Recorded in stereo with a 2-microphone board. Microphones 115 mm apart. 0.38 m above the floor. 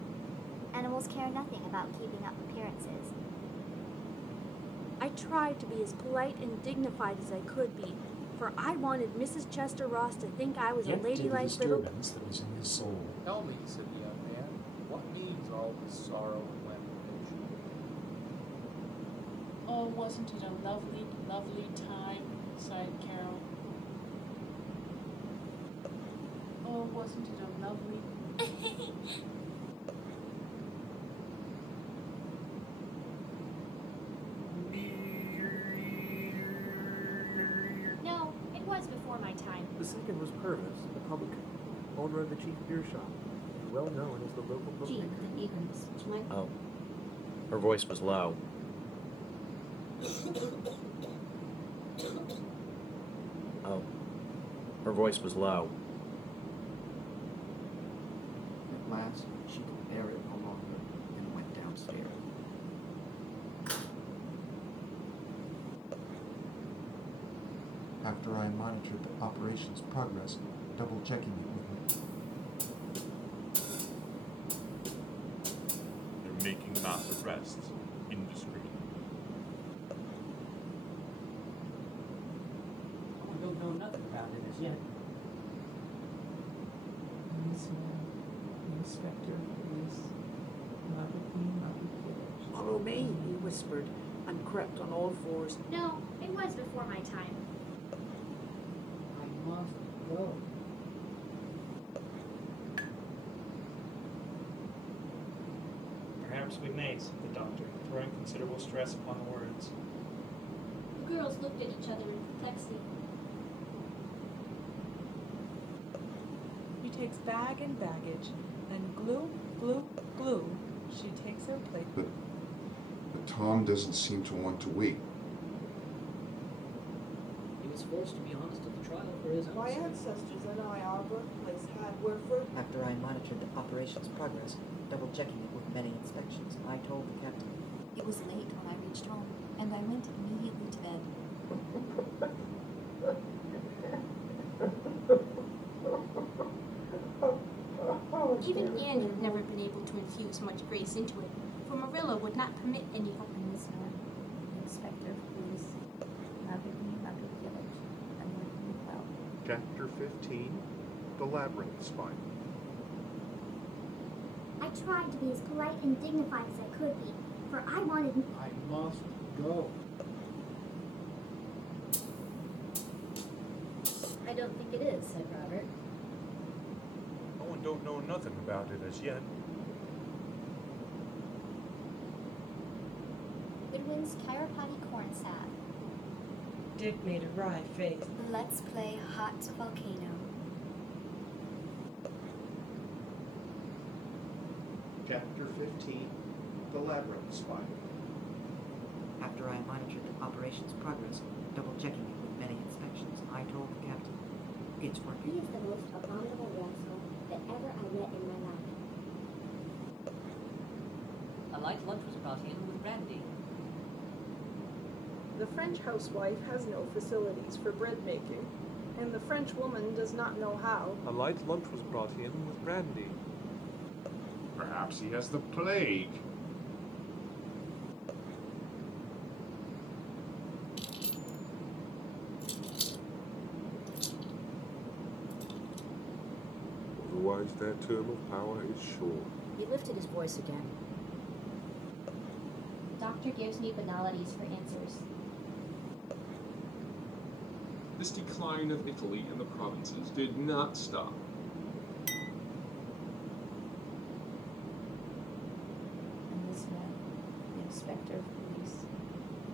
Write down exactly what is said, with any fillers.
Animals care nothing about keeping up appearances. I tried to be as polite and dignified as I could be, for I wanted Missus Chester Ross to think I was Yet a ladylike little... disturbance that was in his soul. Tell me, said the young man, what means all this sorrow and lamentation? Oh, wasn't it a lovely, lovely time, sighed Carol. Oh, wasn't it a lovely... No, it was before my time. The second was Purvis, the publican, owner of the chief beer shop, well known as the local bookmaker. Gee, the eagerness. Would you like... Oh. Her voice was low. Oh. Her voice was low. At last, she could bear it no longer and went downstairs. After I monitored the operation's progress, double-checking it with me. You're making mass arrests. Indiscreet. We don't know nothing about it as yet. This man, the inspector of police, not with me, not with you. Follow me, he whispered, and crept on all fours. No, it was before my time. I must go. Perhaps we may, said the doctor, throwing considerable stress upon the words. The girls looked at each other in perplexity. He takes bag and baggage, and glue, glue, glue, she takes her plate. But, but Tom doesn't seem to want to wait. He was forced to be honest at the trial for his own My sake. ancestors and I, our birthplace, had were for... After I monitored the operation's progress, double-checking it with many inspections, I told the captain. It was late when I reached home, and I went immediately to bed. Even Annie had never been able to infuse much grace into it, for Marilla would not permit any openings. The inspector of police, Maverick, Maverick Village, and working well. Chapter fifteen, The Labyrinth Spider. I tried to be as polite and dignified as I could be, for I wanted... I must go. I don't think it is, said Robert. Oh, and don't know nothing about it as yet. Goodwin's Carapati corn salad. Dick made a wry face. Let's play Hot Volcano. Chapter fifteen, The Labyrinth Spider. After I monitored the operation's progress, double-checking it with many inspections, I told the captain, it's working. He is the most abominable rascal that ever I met in my life. A light lunch was brought in with brandy. The French housewife has no facilities for bread making, and the French woman does not know how. A light lunch was brought in with brandy. Perhaps he has the plague. Otherwise, that term of power is short. He lifted his voice again. Doctor gives me banalities for answers. This decline of Italy and the provinces did not stop. And this man, the inspector of police,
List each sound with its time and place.
0.7 s a woman speaking: 20° right (ahead or behind), 1.0 m
5.0 s a woman speaking: centre (ahead or behind), 0.8 m
10.8 s a man speaking: 50° left (ahead or behind), 2.5 m
13.2 s a man speaking: 35° right (ahead or behind), 1.8 m
19.7 s a woman speaking: 50° left (ahead or behind), 2 m
26.6 s a woman speaking: 35° right (ahead or behind), 2.5 m
28.4 s a giggle: 40° left (ahead or behind), 1.0 m
34.5 s singing: 50° left (ahead or behind), 2.0 m
38.0 s a woman speaking: 65° right (ahead or behind), 2.5 m
39.8 s a man speaking: 20° right (ahead or behind), 1.2 m
44.8 s a woman speaking: 60° right (ahead or behind), 3 m
46.3 s a man speaking: 10° left (ahead or behind), 0.8 m
50.0 s a cough: 55° left (ahead or behind), 5.5 m
53.6 s a man speaking: 15° left (ahead or behind), 0.8 m
58.7 s a man speaking: 30° left (ahead or behind), 3 m
63.7 s dishes clattering: 10° left (ahead or behind), 2.5 m
68.0 s a man speaking: 45° left (ahead or behind), 1.4 m
71.9 s a snare drum: 50° right (ahead or behind), 1.8 m
76.2 s a man speaking: centre (ahead or behind), 1.9 m
83.2 s a man speaking: 45° right (ahead or behind), 3 m
87.3 s a woman speaking: 65° right (ahead or behind), 3.5 m
92.5 s a woman speaking: 15° left (ahead or behind), 1.5 m
95.7 s a woman speaking: 10° left (ahead or behind), 6 m
99.1 s a man speaking: 15° right (ahead or behind), 6.5 m
102.8 s tapping: 35° right (ahead or behind), 1.7 m
106.2 s a man speaking: centre (ahead or behind), 8.5 m
111.0 s a woman speaking: 45° left (ahead or behind), 4.5 m
116.8 s a woman speaking: 45° right (ahead or behind), 2.0 m
122.0 s a man speaking: 45° right (ahead or behind), 4.5 m
127.6 s a man speaking: 5° left (ahead or behind), 7 m
129.5 s a woman speaking: centre (ahead or behind), 7.5 m
132.6 s a man speaking: 40° left (ahead or behind), 1.2 m
137.9 s a woman speaking: 40° left (ahead or behind), 3 m
141.5 s laughter: 25° left (ahead or behind), 0.8 m
148.4 s a woman speaking: 30° left (ahead or behind), 1.7 m
153.3 s a woman speaking: 20° left (ahead or behind), 3 m
159.4 s a man speaking: 15° right (ahead or behind), 0.9 m
164.6 s a woman speaking: 30° right (ahead or behind), 3.5 m
168.3 s a man speaking: 5° left (ahead or behind), 4 m
171.9 s a snare drum: 55° left (ahead or behind), 1.3 m
174.2 s a woman speaking: 10° left (ahead or behind), 7 m
177.4 s a man speaking: centre (ahead or behind), 1.8 m
183.7 s a woman speaking: 40° left (ahead or behind), 3 m
186.8 s a woman speaking: centre (ahead or behind), 7.5 m
188.2 s a woman speaking: centre (ahead or behind), 3 m
195.1 s a man speaking: 55° right (ahead or behind), 6.5 m
199.2 s a man speaking: 15° right (ahead or behind), 3.5 m
205.2 s a woman speaking: 5° right (ahead or behind), 6.5 m
211.5 s a man speaking: 60° right (ahead or behind), 3 m
215.3 s a woman speaking: 35° right (ahead or behind), 1.0 m
221.1 s a man speaking: 25° left (ahead or behind), 0.8 m
224.6 s a man speaking: 10° right (ahead or behind), 3.5 m
230.8 s keys jangling: 55° left (ahead or behind), 1.3 m
237.0 s a man speaking: 25° left (ahead or behind), 0.9 m
239.6 s a man speaking: 30° right (ahead or behind), 1.3 m
242.9 s a woman speaking: 40° right (ahead or behind), 2.0 m
248.0 s a man speaking: 30° left (ahead or behind), 3.5 m
252.1 s a clink: centre (ahead or behind), 1.0 m
256.3 s a woman speaking: 5° right (ahead or behind), 7 m